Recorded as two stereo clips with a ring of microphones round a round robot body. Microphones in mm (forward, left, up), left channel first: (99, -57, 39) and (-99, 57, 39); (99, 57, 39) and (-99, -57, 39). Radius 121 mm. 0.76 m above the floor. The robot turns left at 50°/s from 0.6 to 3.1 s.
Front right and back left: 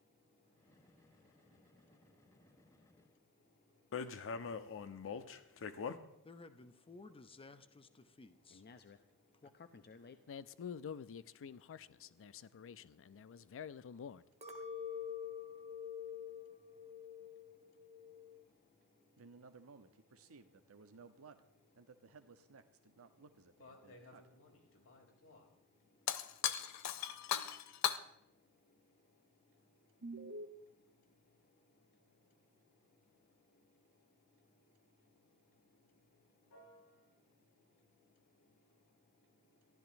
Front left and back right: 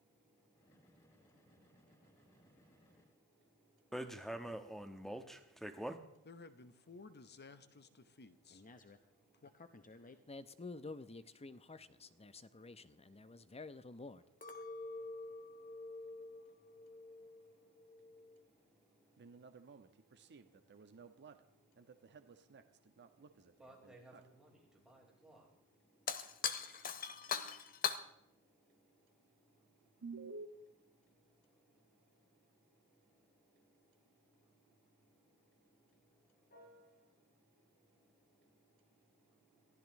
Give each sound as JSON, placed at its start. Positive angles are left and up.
{"t": 3.9, "sound": "hammering", "azimuth_deg": -60, "distance_m": 1.1}
{"t": 6.2, "sound": "a man speaking", "azimuth_deg": 25, "distance_m": 0.9}
{"t": 8.5, "sound": "a man speaking", "azimuth_deg": -10, "distance_m": 0.8}
{"t": 10.3, "sound": "a man speaking", "azimuth_deg": -30, "distance_m": 0.6}
{"t": 14.4, "sound": "a clink", "azimuth_deg": 85, "distance_m": 1.6}
{"t": 19.2, "sound": "a man speaking", "azimuth_deg": 170, "distance_m": 1.0}
{"t": 23.6, "sound": "a man speaking", "azimuth_deg": -65, "distance_m": 4.0}
{"t": 26.1, "sound": "breaking glass", "azimuth_deg": -20, "distance_m": 0.8}
{"t": 30.0, "sound": "an alarm", "azimuth_deg": -175, "distance_m": 1.6}
{"t": 36.5, "sound": "a piano", "azimuth_deg": -20, "distance_m": 9.0}